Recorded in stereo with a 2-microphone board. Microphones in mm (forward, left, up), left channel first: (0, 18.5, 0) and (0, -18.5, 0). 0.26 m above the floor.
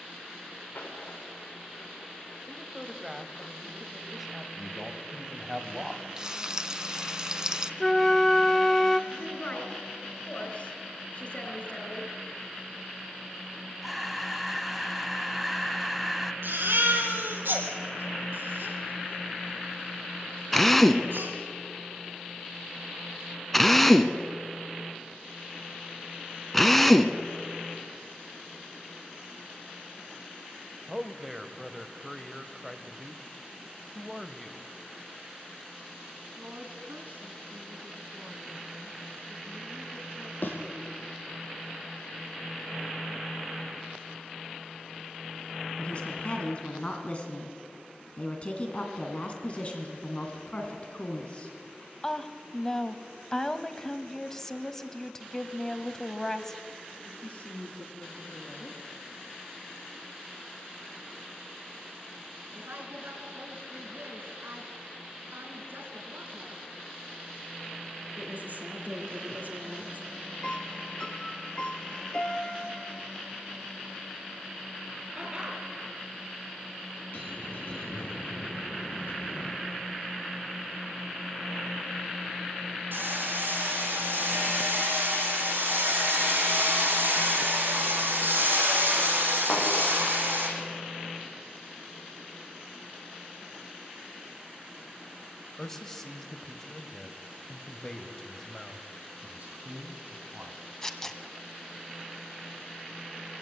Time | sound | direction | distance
0.7 | a dropped coin | 60° left (ahead or behind) | 6 m
2.5 | a woman speaking | 10° right (ahead or behind) | 1.6 m
4.5 | a man speaking | 15° right (ahead or behind) | 1.9 m
6.2 | frying | 20° right (ahead or behind) | 0.7 m
7.8 | a flute | 10° left (ahead or behind) | 0.6 m
9.1 | a woman speaking | 40° left (ahead or behind) | 4 m
13.8 | breathing | 5° right (ahead or behind) | 0.7 m
16.4 | a baby crying | 80° right | 3.5 m
20.5 | a drill | 5° left (ahead or behind) | 1.0 m
30.9 | a man speaking | 5° right (ahead or behind) | 1.0 m
36.4 | a woman speaking | 60° right (ahead or behind) | 2.5 m
40.4 | a thud | 65° left (ahead or behind) | 3.5 m
45.8 | a woman speaking | 35° left (ahead or behind) | 2.5 m
52.0 | a woman speaking | 10° left (ahead or behind) | 1.3 m
57.0 | a woman speaking | 55° left (ahead or behind) | 4 m
62.5 | a woman speaking | 70° right (ahead or behind) | 3 m
68.2 | a woman speaking | 55° right (ahead or behind) | 3.5 m
70.4 | a piano | 25° left (ahead or behind) | 0.9 m
75.2 | laughter | 25° right (ahead or behind) | 4 m
77.1 | a bell | 65° left (ahead or behind) | 6 m
82.9 | hammering | 75° right (ahead or behind) | 8 m
89.5 | a thud | 30° left (ahead or behind) | 10 m
95.6 | a man speaking | 10° left (ahead or behind) | 1.3 m
99.2 | a man speaking | 45° right (ahead or behind) | 3 m
100.8 | tearing paper | 15° left (ahead or behind) | 1.4 m